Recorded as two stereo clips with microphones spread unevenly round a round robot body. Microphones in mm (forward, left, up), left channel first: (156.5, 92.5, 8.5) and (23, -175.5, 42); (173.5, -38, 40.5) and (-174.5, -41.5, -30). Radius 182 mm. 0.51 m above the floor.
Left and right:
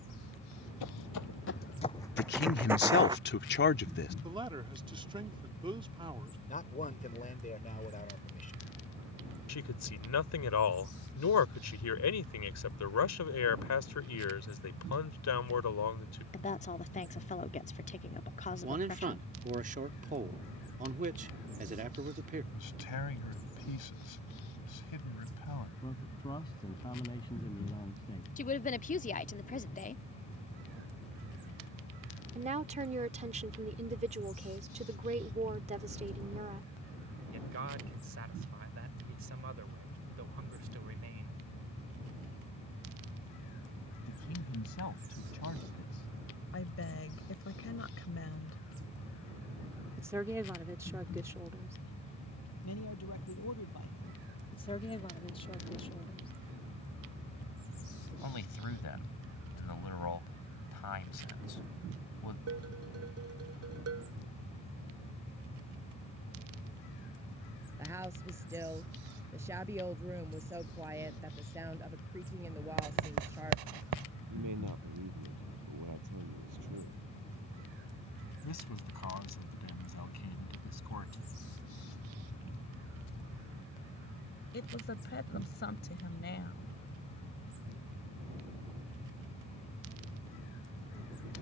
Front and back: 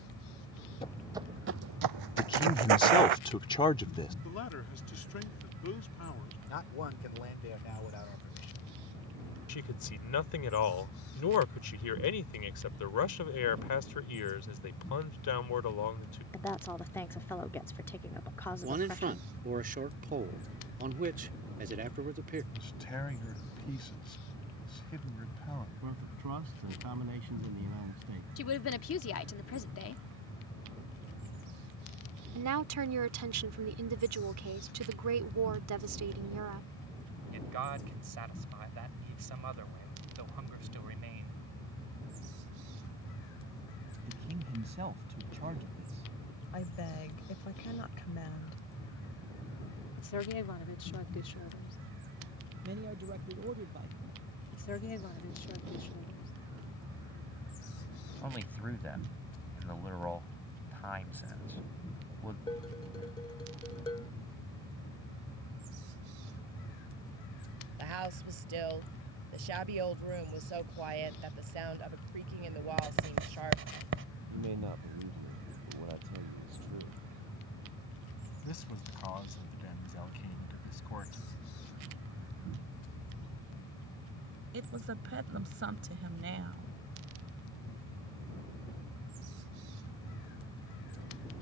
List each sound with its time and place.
0.8 s footsteps: 65° left; by 3.2 s 165° left
2.2 s a man speaking: 85° left
4.2 s a man speaking: 40° right
6.5 s a man speaking: 5° left
9.5 s a man speaking: 45° left
16.3 s a woman speaking: 95° left
18.6 s a man speaking: 170° right
22.5 s a man speaking: 80° left
25.8 s a man speaking: 145° left
28.4 s a woman speaking: 40° left
32.4 s a woman speaking: 170° left
37.3 s a man speaking: 170° right
44.0 s a man speaking: 110° left
46.5 s a woman speaking: 25° left
50.0 s a woman speaking: 30° right
52.6 s a man speaking: 115° left
54.5 s a woman speaking: 60° left
58.2 s a man speaking: 90° left
62.5 s dishes clattering: 80° right
67.8 s a woman speaking: 160° left
72.8 s writing: 120° right
74.3 s a man speaking: 160° right
78.4 s a man speaking: 35° left
84.5 s a woman speaking: 125° left